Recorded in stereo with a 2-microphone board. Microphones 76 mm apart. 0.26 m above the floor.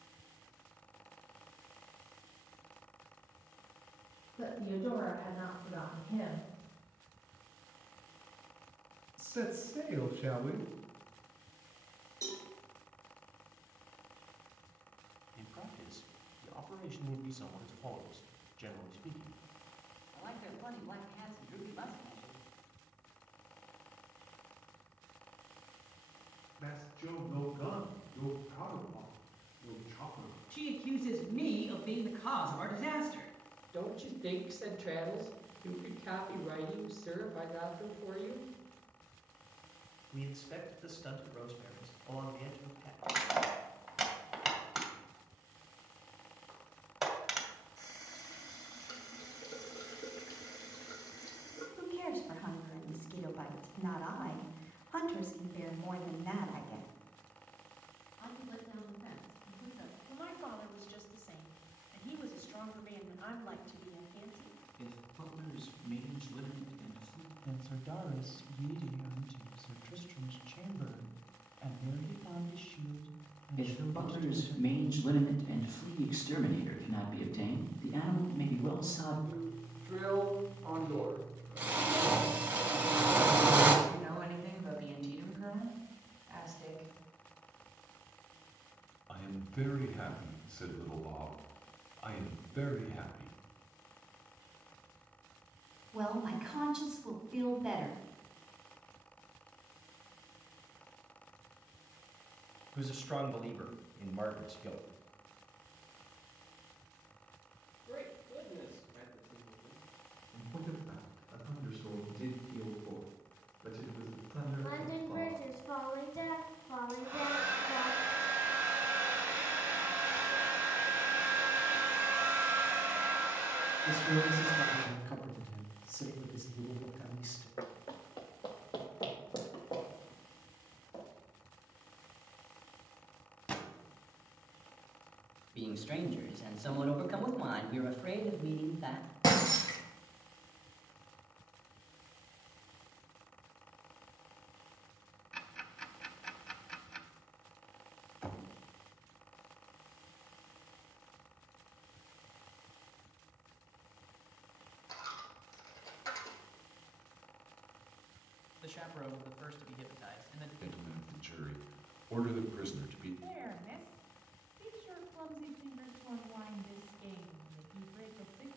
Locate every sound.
4.4 s a woman speaking: 60° left (ahead or behind), 2.5 m; by 6.5 s 45° left (ahead or behind), 3 m
9.2 s a man speaking: 30° right (ahead or behind), 1.1 m
12.2 s a cowbell: 45° left (ahead or behind), 3 m
15.3 s a man speaking: 5° left (ahead or behind), 1.0 m
20.1 s a man speaking: 35° left (ahead or behind), 2 m
26.6 s a man speaking: 60° left (ahead or behind), 3 m
30.5 s a man speaking: 20° left (ahead or behind), 2.5 m
33.7 s a woman speaking: centre (ahead or behind), 3 m
40.1 s a man speaking: 5° left (ahead or behind), 1.3 m
43.0 s crushing: 5° right (ahead or behind), 1.5 m
47.8 s a running tap: 60° left (ahead or behind), 2.0 m
51.8 s a woman speaking: 30° left (ahead or behind), 1.7 m
58.2 s a woman speaking: 40° left (ahead or behind), 1.9 m
60.1 s a woman speaking: 25° left (ahead or behind), 1.3 m
64.8 s a man speaking: 15° left (ahead or behind), 2.5 m
67.4 s a woman speaking: 10° left (ahead or behind), 1.1 m
73.6 s a man speaking: 70° left (ahead or behind), 3.5 m
79.2 s a drill: 25° right (ahead or behind), 1.5 m
83.8 s a woman speaking: 10° right (ahead or behind), 2.5 m
89.1 s a man speaking: 15° left (ahead or behind), 1.2 m
95.9 s a woman speaking: 10° right (ahead or behind), 1.3 m
102.8 s a man speaking: 5° right (ahead or behind), 1.2 m
107.9 s a man speaking: 30° left (ahead or behind), 5 m
110.3 s a man speaking: 5° right (ahead or behind), 2.5 m
114.6 s singing: 50° left (ahead or behind), 1.6 m
116.9 s a hair dryer: 25° right (ahead or behind), 3.5 m
123.8 s a man speaking: 30° left (ahead or behind), 2.5 m
127.6 s running footsteps: 50° left (ahead or behind), 0.9 m; by 131.0 s 75° left (ahead or behind), 5 m
133.5 s a gunshot: 15° left (ahead or behind), 1.1 m
135.5 s a man speaking: 5° right (ahead or behind), 1.7 m
139.2 s breaking glass: 60° left (ahead or behind), 1.5 m
145.3 s ticking: 10° left (ahead or behind), 0.6 m
148.2 s knocking: 15° left (ahead or behind), 0.8 m
154.9 s a dropped coin: 55° left (ahead or behind), 1.4 m
158.6 s a man speaking: 5° right (ahead or behind), 1.1 m
160.6 s a man speaking: 15° right (ahead or behind), 1.2 m
163.2 s a woman speaking: 20° right (ahead or behind), 1.4 m